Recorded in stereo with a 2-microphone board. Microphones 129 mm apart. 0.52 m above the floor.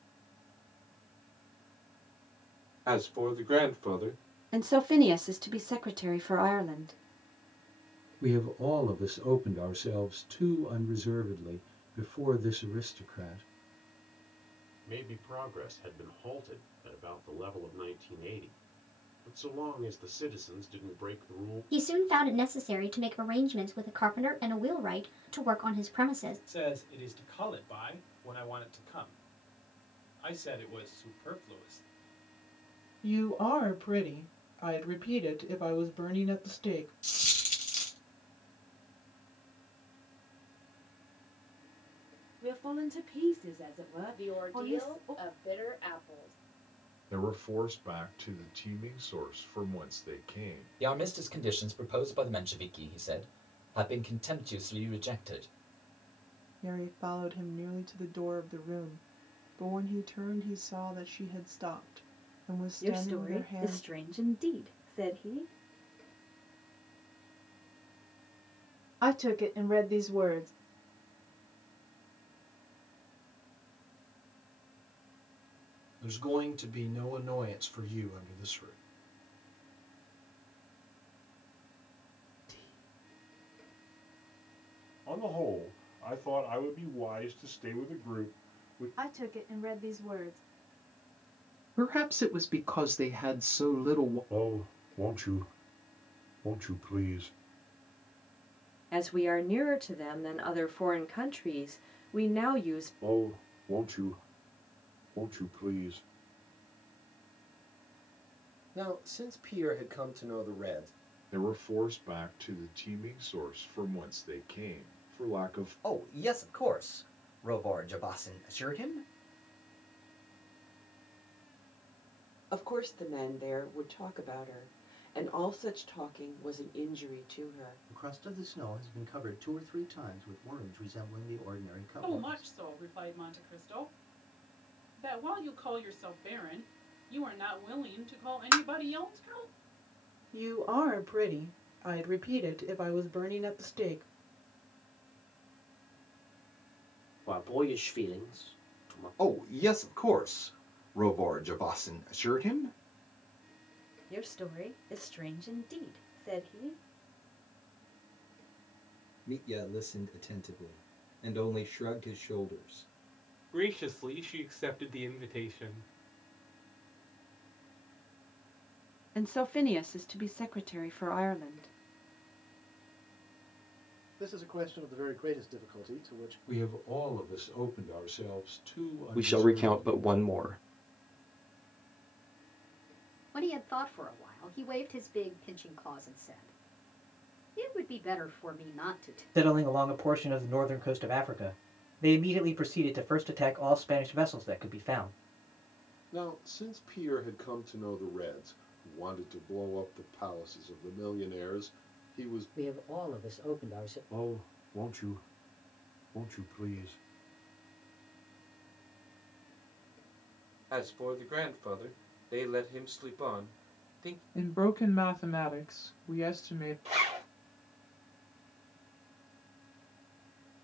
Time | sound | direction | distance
2.9 | a man speaking | 30° right (ahead or behind) | 1.5 m
4.5 | a woman speaking | 35° right (ahead or behind) | 1.0 m
8.2 | a man speaking | 55° right (ahead or behind) | 2.0 m
14.9 | a man speaking | 50° right (ahead or behind) | 2 m
21.7 | a woman speaking | 45° right (ahead or behind) | 1.5 m
26.5 | a man speaking | 45° left (ahead or behind) | 1.8 m
33.0 | a woman speaking | 45° left (ahead or behind) | 1.3 m
37.0 | a dropped coin | 80° left | 1.1 m
42.4 | a woman speaking | 55° right (ahead or behind) | 1.2 m
44.1 | a woman speaking | 50° left (ahead or behind) | 1.6 m
47.1 | a man speaking | 45° right (ahead or behind) | 1.7 m
50.8 | a man speaking | 55° right (ahead or behind) | 1.7 m
56.6 | a woman speaking | 35° right (ahead or behind) | 0.8 m
62.8 | a woman speaking | 5° right (ahead or behind) | 0.8 m
69.0 | a woman speaking | 30° right (ahead or behind) | 1.2 m
76.0 | a man speaking | 50° right (ahead or behind) | 1.9 m
82.5 | whispering | 30° left (ahead or behind) | 1.0 m
85.1 | a man speaking | 10° left (ahead or behind) | 1.4 m
89.0 | a woman speaking | 25° right (ahead or behind) | 1.2 m
91.8 | a woman speaking | 15° right (ahead or behind) | 0.6 m
94.3 | a man speaking | 15° right (ahead or behind) | 0.9 m
98.9 | a woman speaking | 5° left (ahead or behind) | 0.7 m
103.0 | a man speaking | 45° right (ahead or behind) | 1.4 m
108.8 | a man speaking | 25° right (ahead or behind) | 1.2 m
111.3 | a man speaking | 40° right (ahead or behind) | 1.5 m
115.8 | a man speaking | 20° left (ahead or behind) | 1.1 m
122.5 | a woman speaking | 40° left (ahead or behind) | 1.4 m
127.9 | a man speaking | 40° right (ahead or behind) | 2.0 m
132.0 | a woman speaking | 50° right (ahead or behind) | 1.9 m
138.5 | tapping | 15° right (ahead or behind) | 0.8 m
140.3 | a woman speaking | 20° right (ahead or behind) | 0.9 m
147.3 | a man speaking | 55° left (ahead or behind) | 1.3 m
149.2 | a man speaking | 20° left (ahead or behind) | 1.1 m
154.1 | a woman speaking | 5° left (ahead or behind) | 0.9 m
159.3 | a man speaking | 60° left (ahead or behind) | 1.9 m
163.5 | a man speaking | 5° right (ahead or behind) | 1.0 m
169.2 | a woman speaking | 10° left (ahead or behind) | 0.6 m
174.2 | a man speaking | 35° right (ahead or behind) | 0.9 m
176.5 | a man speaking | 50° left (ahead or behind) | 1.7 m
179.2 | a man speaking | 10° right (ahead or behind) | 0.7 m
183.3 | a woman speaking | 15° left (ahead or behind) | 0.9 m
189.3 | a man speaking | 25° right (ahead or behind) | 1.0 m
196.1 | a man speaking | 30° left (ahead or behind) | 1.1 m
202.6 | a man speaking | 5° left (ahead or behind) | 1.3 m
204.1 | a man speaking | 20° left (ahead or behind) | 1.2 m
210.7 | a man speaking | 35° right (ahead or behind) | 1.3 m
214.3 | a woman speaking | 30° left (ahead or behind) | 0.8 m
216.8 | a zipper | 65° right (ahead or behind) | 1.4 m